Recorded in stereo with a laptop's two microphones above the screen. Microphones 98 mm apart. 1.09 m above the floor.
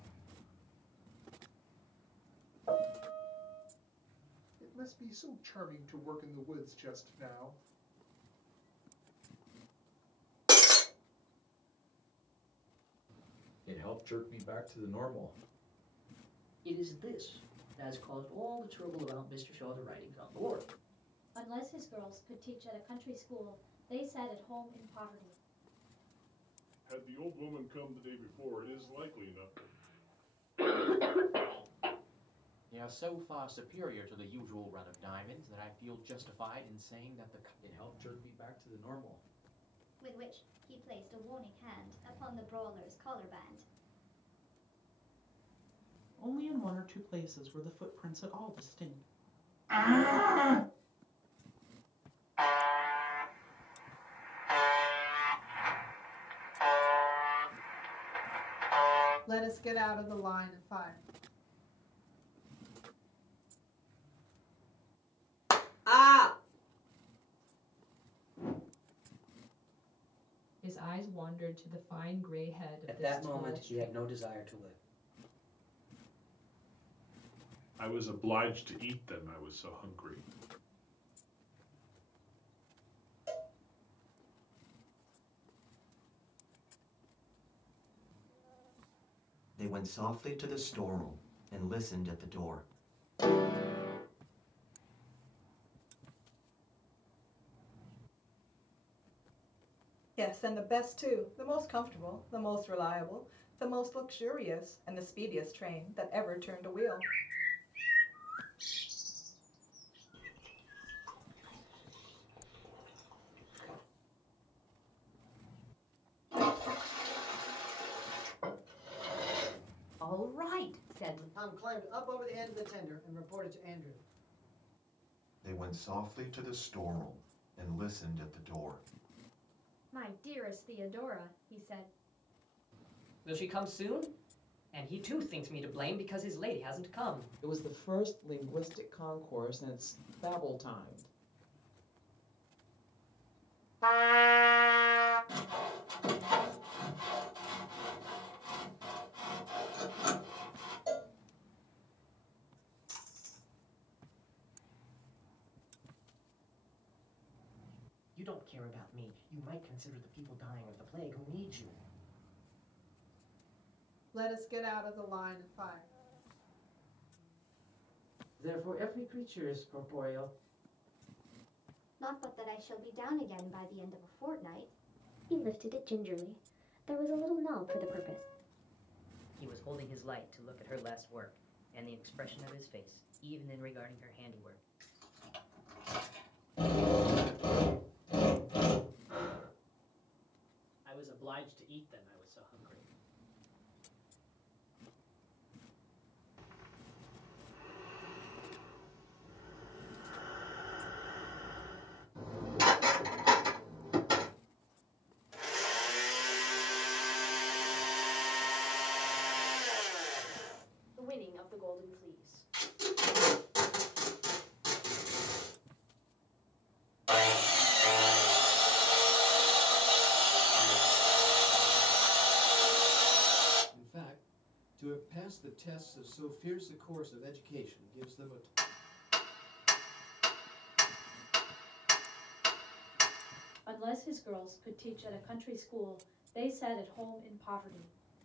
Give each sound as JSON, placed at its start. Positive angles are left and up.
{"t": 2.7, "sound": "a piano", "side_deg": -70, "distance_m": 0.8}
{"t": 4.6, "sound": "a man speaking", "side_deg": -30, "distance_m": 0.7}
{"t": 10.5, "sound": "breaking glass", "side_deg": -45, "distance_m": 0.6}
{"t": 13.7, "sound": "a man speaking", "side_deg": 45, "distance_m": 0.7}
{"t": 16.6, "sound": "a man speaking", "side_deg": -55, "distance_m": 0.9}
{"t": 21.4, "sound": "a woman speaking", "side_deg": -40, "distance_m": 0.8}
{"t": 26.9, "sound": "a man speaking", "side_deg": -55, "distance_m": 1.2}
{"t": 29.6, "sound": "a cough", "side_deg": -35, "distance_m": 0.6}
{"t": 32.7, "sound": "a man speaking", "side_deg": -55, "distance_m": 0.7}
{"t": 37.6, "sound": "a man speaking", "side_deg": 40, "distance_m": 0.6}
{"t": 40.0, "sound": "a woman speaking", "side_deg": -10, "distance_m": 0.8}
{"t": 46.2, "sound": "a woman speaking", "side_deg": -10, "distance_m": 0.6}
{"t": 49.7, "sound": "a shout", "side_deg": -25, "distance_m": 1.3}
{"t": 52.4, "sound": "a buzzer", "side_deg": -15, "distance_m": 1.7}
{"t": 59.3, "sound": "a woman speaking", "side_deg": 40, "distance_m": 0.6}
{"t": 65.5, "sound": "a scream", "side_deg": 30, "distance_m": 0.5}
{"t": 68.4, "sound": "a whoosh", "side_deg": 25, "distance_m": 0.5}
{"t": 70.6, "sound": "a woman speaking", "side_deg": -20, "distance_m": 1.2}
{"t": 72.9, "sound": "a man speaking", "side_deg": -5, "distance_m": 1.3}
{"t": 77.8, "sound": "a man speaking", "side_deg": -20, "distance_m": 0.5}
{"t": 83.3, "sound": "a cowbell", "side_deg": -25, "distance_m": 0.7}
{"t": 89.6, "sound": "a man speaking", "side_deg": 0, "distance_m": 1.3}
{"t": 93.2, "sound": "a piano", "side_deg": 40, "distance_m": 0.5}
{"t": 100.2, "sound": "a woman speaking", "side_deg": 15, "distance_m": 0.7}
{"t": 106.8, "sound": "a bird", "side_deg": -5, "distance_m": 1.5}
{"t": 110.1, "sound": "chewing", "side_deg": -45, "distance_m": 0.6}
{"t": 116.3, "sound": "a toilet flushing", "side_deg": -55, "distance_m": 1.7}
{"t": 118.4, "sound": "a drawer", "side_deg": -55, "distance_m": 1.6}
{"t": 120.0, "sound": "a woman speaking", "side_deg": 30, "distance_m": 0.6}
{"t": 121.3, "sound": "a man speaking", "side_deg": -30, "distance_m": 1.1}
{"t": 125.4, "sound": "a man speaking", "side_deg": -50, "distance_m": 1.1}
{"t": 129.9, "sound": "a woman speaking", "side_deg": -25, "distance_m": 0.6}
{"t": 133.2, "sound": "a man speaking", "side_deg": -5, "distance_m": 1.3}
{"t": 137.4, "sound": "a woman speaking", "side_deg": 45, "distance_m": 0.6}
{"t": 143.8, "sound": "a trumpet", "side_deg": 40, "distance_m": 0.7}
{"t": 145.3, "sound": "sawing", "side_deg": -45, "distance_m": 0.8}
{"t": 150.9, "sound": "a cowbell", "side_deg": -50, "distance_m": 1.6}
{"t": 152.9, "sound": "a splash", "side_deg": -55, "distance_m": 1.8}
{"t": 158.2, "sound": "a man speaking", "side_deg": -10, "distance_m": 1.3}
{"t": 164.1, "sound": "a woman speaking", "side_deg": -40, "distance_m": 0.7}
{"t": 168.4, "sound": "a man speaking", "side_deg": -30, "distance_m": 1.4}
{"t": 172.0, "sound": "a woman speaking", "side_deg": 40, "distance_m": 0.6}
{"t": 175.3, "sound": "a woman speaking", "side_deg": -15, "distance_m": 0.6}
{"t": 177.7, "sound": "a piano", "side_deg": -50, "distance_m": 1.3}
{"t": 179.4, "sound": "a man speaking", "side_deg": 15, "distance_m": 0.6}
{"t": 184.8, "sound": "keys jangling", "side_deg": -15, "distance_m": 0.9}
{"t": 186.6, "sound": "a drill", "side_deg": 50, "distance_m": 0.7}
{"t": 189.1, "sound": "breathing", "side_deg": -15, "distance_m": 0.7}
{"t": 190.8, "sound": "a man speaking", "side_deg": -25, "distance_m": 0.8}
{"t": 196.4, "sound": "breathing", "side_deg": -35, "distance_m": 1.4}
{"t": 202.2, "sound": "dishes clattering", "side_deg": -55, "distance_m": 1.1}
{"t": 205.3, "sound": "a blender", "side_deg": -5, "distance_m": 0.6}
{"t": 211.0, "sound": "a woman speaking", "side_deg": -25, "distance_m": 1.5}
{"t": 212.5, "sound": "tape being pulled", "side_deg": -55, "distance_m": 1.7}
{"t": 217.1, "sound": "sawing", "side_deg": -70, "distance_m": 0.8}
{"t": 223.7, "sound": "a man speaking", "side_deg": -75, "distance_m": 1.2}
{"t": 228.6, "sound": "ticking", "side_deg": 5, "distance_m": 0.8}
{"t": 233.7, "sound": "a woman speaking", "side_deg": -25, "distance_m": 1.6}